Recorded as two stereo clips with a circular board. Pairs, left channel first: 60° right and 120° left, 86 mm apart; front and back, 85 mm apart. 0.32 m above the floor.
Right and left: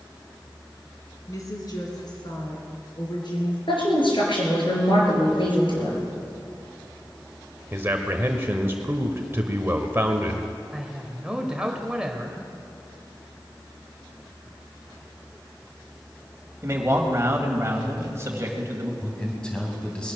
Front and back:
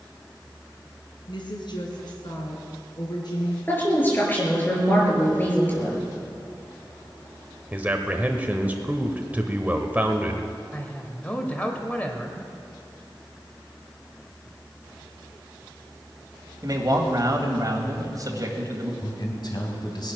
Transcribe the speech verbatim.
Missus Joseph sighed over Jean's Such an instruction was remarkably painful. His apprehensions proved to be well-founded. I have no doubt whatever. You may walk round and round her, subjected to the... Intel with the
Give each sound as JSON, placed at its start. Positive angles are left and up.
{"t": 1.3, "sound": "a woman speaking", "azimuth_deg": -15, "distance_m": 2.5}
{"t": 3.7, "sound": "a woman speaking", "azimuth_deg": -65, "distance_m": 4.5}
{"t": 7.7, "sound": "a man speaking", "azimuth_deg": 135, "distance_m": 1.0}
{"t": 10.7, "sound": "a man speaking", "azimuth_deg": 50, "distance_m": 1.7}
{"t": 16.6, "sound": "a man speaking", "azimuth_deg": 165, "distance_m": 2.0}
{"t": 19.0, "sound": "a man speaking", "azimuth_deg": 15, "distance_m": 3.0}